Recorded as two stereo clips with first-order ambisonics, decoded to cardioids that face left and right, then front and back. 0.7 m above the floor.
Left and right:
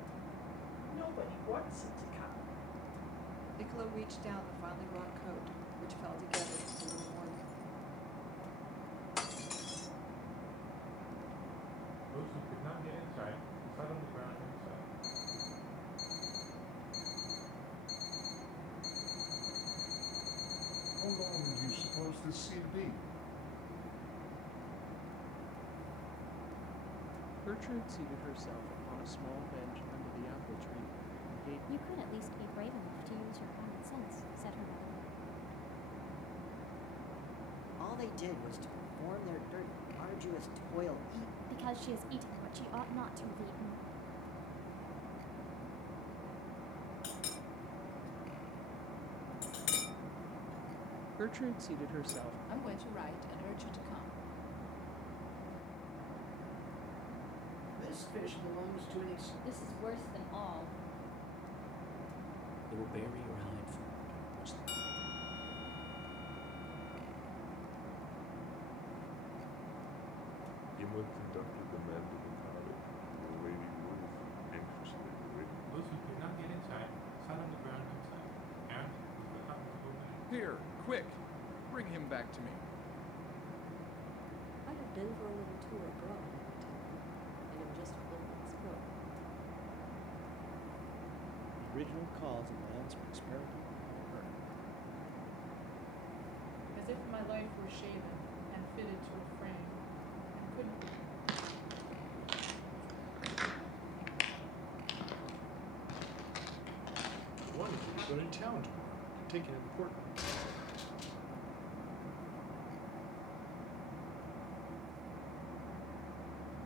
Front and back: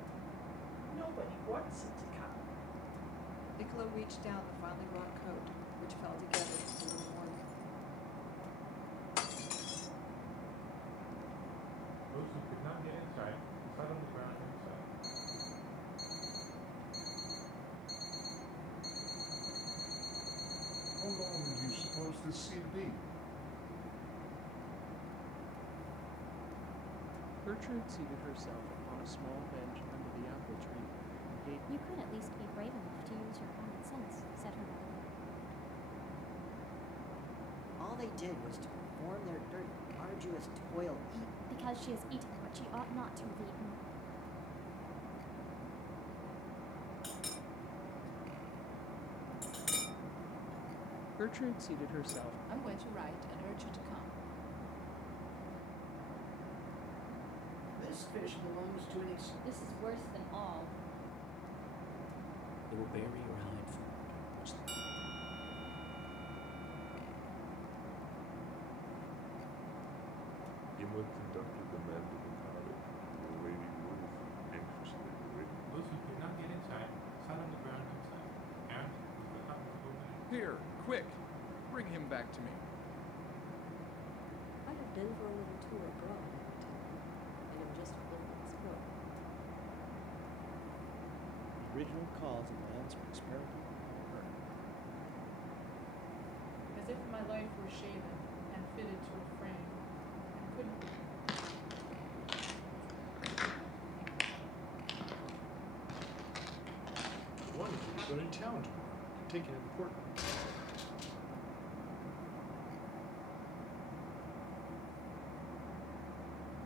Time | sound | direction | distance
0.9 | a woman speaking | 105° left | 2.5 m
3.6 | a woman speaking | 20° right | 2.0 m
6.3 | breaking glass | 15° left | 1.2 m
12.1 | a man speaking | 165° right | 3 m
15.0 | an alarm clock | 95° left | 5.5 m
21.0 | a man speaking | 95° left | 4 m
27.5 | a woman speaking | 140° left | 0.7 m
31.7 | a woman speaking | 85° left | 0.8 m
37.8 | a man speaking | 80° left | 1.5 m
41.5 | a woman speaking | 110° right | 1.1 m
47.0 | a clink | 85° left | 6.5 m
51.2 | a woman speaking | 40° right | 0.6 m
52.5 | a woman speaking | 125° left | 1.8 m
57.8 | a man speaking | 160° right | 7 m
59.4 | a woman speaking | 145° left | 1.2 m
62.7 | a man speaking | 20° left | 2 m
64.7 | a bell | 105° left | 4.5 m
70.8 | a man speaking | 125° left | 1.5 m
75.7 | a man speaking | 140° right | 5.5 m
80.3 | a man speaking | 45° left | 1.0 m
84.7 | a woman speaking | 25° right | 2 m
91.6 | a man speaking | 135° right | 0.9 m
96.8 | a woman speaking | 110° right | 3.5 m
100.8 | footsteps | 80° right | 3 m
107.4 | a man speaking | 95° right | 2.5 m
110.2 | a gunshot | 40° left | 3.5 m